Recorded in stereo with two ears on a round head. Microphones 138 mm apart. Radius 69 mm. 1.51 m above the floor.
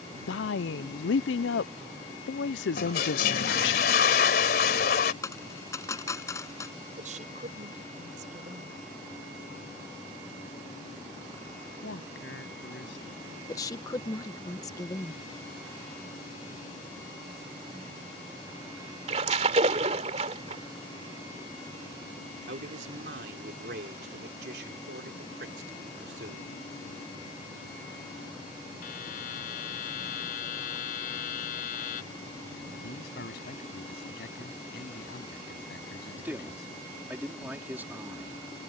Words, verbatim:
dying, leaping up, voices and destruction. But she couldn't explain. Poor characteristic. But she could not at once believe. Out of his mind with rage, the magician ordered the prince to be pursued. These are respectively the subjector and the objective factors of the Still, I didn't like his eye.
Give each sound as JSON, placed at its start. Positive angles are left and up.
{"t": 0.3, "sound": "a woman speaking", "side_deg": 85}
{"t": 2.8, "sound": "a toilet flushing", "side_deg": 70}
{"t": 5.2, "sound": "a dropped coin", "side_deg": 20}
{"t": 7.0, "sound": "a woman speaking", "side_deg": -50}
{"t": 11.8, "sound": "a man speaking", "side_deg": 85}
{"t": 13.5, "sound": "a woman speaking", "side_deg": 25}
{"t": 19.1, "sound": "a splash", "side_deg": -45}
{"t": 22.5, "sound": "a man speaking", "side_deg": -75}
{"t": 28.8, "sound": "a buzzer", "side_deg": 55}
{"t": 32.8, "sound": "a man speaking", "side_deg": 75}
{"t": 36.2, "sound": "a man speaking", "side_deg": -15}